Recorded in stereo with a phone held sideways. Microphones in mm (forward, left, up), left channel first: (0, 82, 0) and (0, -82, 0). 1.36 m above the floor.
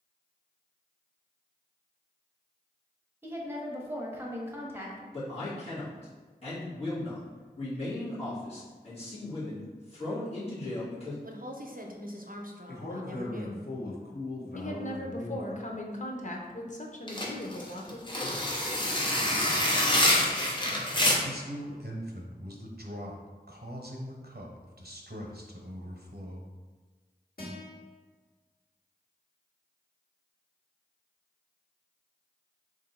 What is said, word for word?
But I cannot and will not remain in office and see women thrown into jail because The heart had been full of cool, valor, and humor. The still infant was the drop causing the cup of distress to overflow.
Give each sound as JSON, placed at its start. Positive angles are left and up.
{"t": 3.2, "sound": "a woman speaking", "side_deg": -15, "distance_m": 0.9}
{"t": 5.1, "sound": "a man speaking", "side_deg": 40, "distance_m": 1.9}
{"t": 11.2, "sound": "a woman speaking", "side_deg": -60, "distance_m": 0.6}
{"t": 12.7, "sound": "a man speaking", "side_deg": 75, "distance_m": 1.0}
{"t": 14.6, "sound": "a woman speaking", "side_deg": 50, "distance_m": 0.6}
{"t": 17.1, "sound": "tearing paper", "side_deg": 30, "distance_m": 0.7}
{"t": 21.2, "sound": "a man speaking", "side_deg": -80, "distance_m": 0.7}
{"t": 27.4, "sound": "a guitar", "side_deg": 65, "distance_m": 1.5}